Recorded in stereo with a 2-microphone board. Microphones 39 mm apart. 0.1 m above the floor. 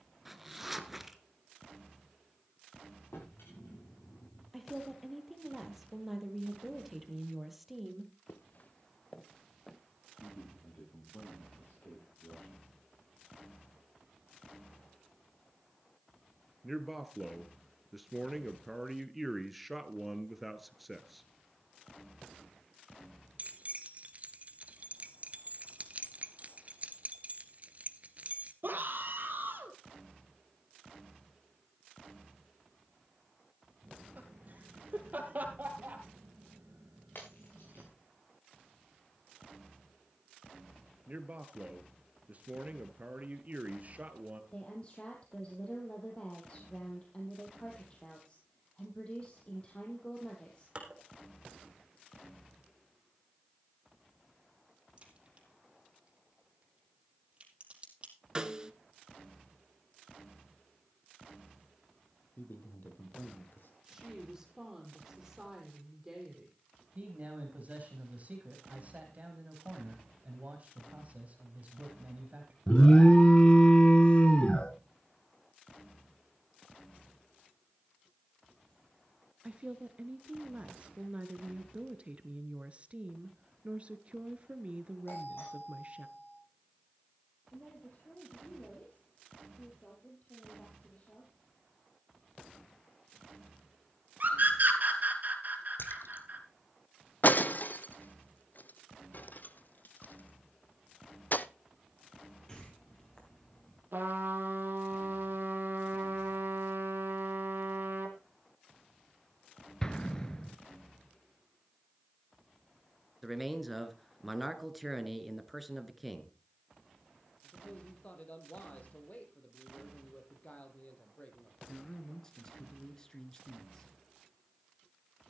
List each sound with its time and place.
0.2 s a zipper: 5° right (ahead or behind), 1.2 m
3.1 s a drawer: 85° left, 9.5 m
4.5 s a woman speaking: 5° right (ahead or behind), 2.5 m
8.3 s footsteps: 80° left, 0.5 m; by 9.8 s 10° left (ahead or behind), 2 m
10.2 s a man speaking: 60° left (ahead or behind), 9 m
16.6 s a man speaking: centre (ahead or behind), 1.4 m
23.4 s keys jangling: 40° right (ahead or behind), 1.3 m
28.6 s a scream: 60° right (ahead or behind), 2.5 m
33.8 s laughter: 45° right (ahead or behind), 4 m
37.1 s breaking glass: 70° left (ahead or behind), 6 m
41.1 s a man speaking: 40° right (ahead or behind), 1.5 m
44.5 s a woman speaking: 30° left (ahead or behind), 3 m
50.8 s dishes clattering: 30° right (ahead or behind), 3.5 m
55.0 s a crack: 30° right (ahead or behind), 4 m
58.4 s a snare drum: 20° right (ahead or behind), 0.9 m
62.4 s a man speaking: 60° left (ahead or behind), 3.5 m
63.9 s a woman speaking: 10° right (ahead or behind), 4.5 m
67.0 s a man speaking: 40° right (ahead or behind), 3.5 m
72.7 s an alarm: 30° left (ahead or behind), 1.0 m
79.4 s a woman speaking: 30° right (ahead or behind), 1.3 m
85.1 s a doorbell: 75° left (ahead or behind), 8 m
87.5 s a woman speaking: 40° left (ahead or behind), 4.5 m
94.2 s a scream: 50° right (ahead or behind), 2.5 m
95.8 s a splash: 70° left (ahead or behind), 1.7 m
97.2 s breaking glass: 55° left (ahead or behind), 0.7 m
102.5 s a whoosh: 25° left (ahead or behind), 5.5 m
103.9 s a trumpet: 65° right (ahead or behind), 3 m
109.8 s an explosion: 20° left (ahead or behind), 0.7 m
113.2 s a man speaking: centre (ahead or behind), 1.5 m
117.4 s a man speaking: 40° left (ahead or behind), 3 m
121.7 s a man speaking: 15° left (ahead or behind), 1.6 m